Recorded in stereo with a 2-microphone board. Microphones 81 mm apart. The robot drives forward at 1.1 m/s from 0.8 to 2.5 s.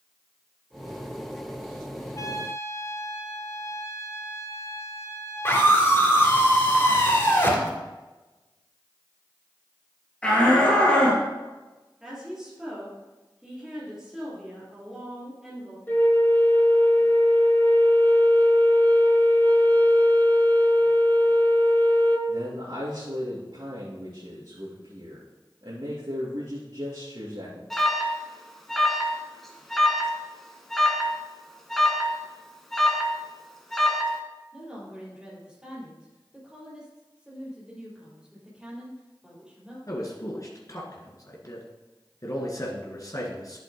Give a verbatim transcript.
As he spoke, he handed Sylvia a long envelope. Then isolated pine witches would appear and make their rigid gestures at me. No longer in dread of the Spaniards, the colonists saluted the newcomers with the cannon by which remote... I was foolish to talk to him as I did. It only set him to reciting the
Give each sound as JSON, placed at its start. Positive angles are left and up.
{"t": 2.2, "sound": "a trumpet", "side_deg": 45, "distance_m": 0.8}
{"t": 5.5, "sound": "a scream", "side_deg": 30, "distance_m": 3.0}
{"t": 10.2, "sound": "a shout", "side_deg": 10, "distance_m": 2.0}
{"t": 12.0, "sound": "a woman speaking", "side_deg": -5, "distance_m": 3.5}
{"t": 15.9, "sound": "a flute", "side_deg": 25, "distance_m": 0.9}
{"t": 22.3, "sound": "a man speaking", "side_deg": -65, "distance_m": 2.5}
{"t": 27.7, "sound": "an alarm", "side_deg": 5, "distance_m": 1.3}
{"t": 34.5, "sound": "a woman speaking", "side_deg": -10, "distance_m": 4.0}
{"t": 39.9, "sound": "a man speaking", "side_deg": 45, "distance_m": 1.7}